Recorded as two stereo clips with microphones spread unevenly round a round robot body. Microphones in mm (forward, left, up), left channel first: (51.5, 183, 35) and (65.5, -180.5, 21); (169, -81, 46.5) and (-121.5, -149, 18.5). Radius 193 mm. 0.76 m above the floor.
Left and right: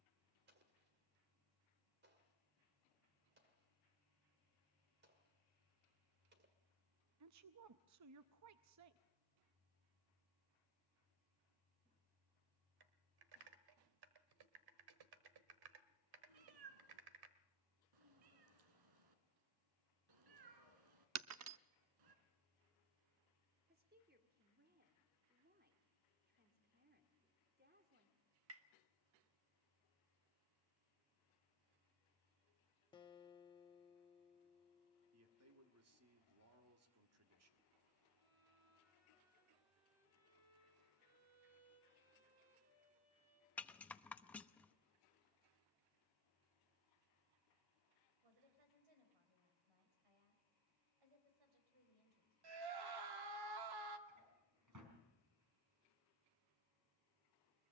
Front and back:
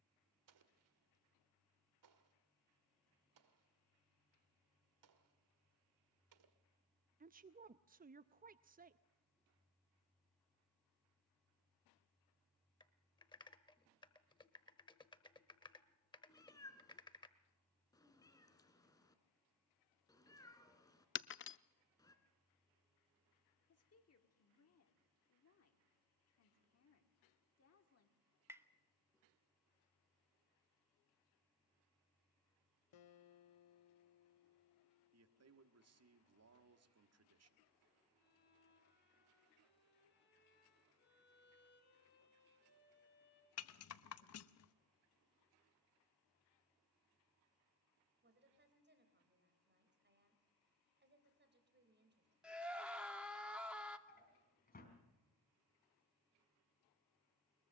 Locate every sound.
0.5 s an explosion: 155° right, 1.6 m
7.2 s a woman speaking: 115° right, 0.5 m
12.8 s typing on a keyboard: 60° right, 1.2 m
16.3 s a cat meowing: 65° right, 2.5 m
21.1 s breaking glass: 40° right, 0.7 m
23.7 s a woman speaking: 25° right, 2.5 m
28.5 s tapping: 95° right, 1.2 m
32.9 s a guitar: 20° left, 0.7 m
35.1 s a man speaking: 135° right, 1.7 m
38.2 s a violin: 40° right, 7.5 m
43.6 s a rattle: 5° left, 0.8 m
48.2 s a woman speaking: 115° right, 4 m
52.4 s a scream: 80° right, 2 m
54.1 s a drawer: 45° right, 4 m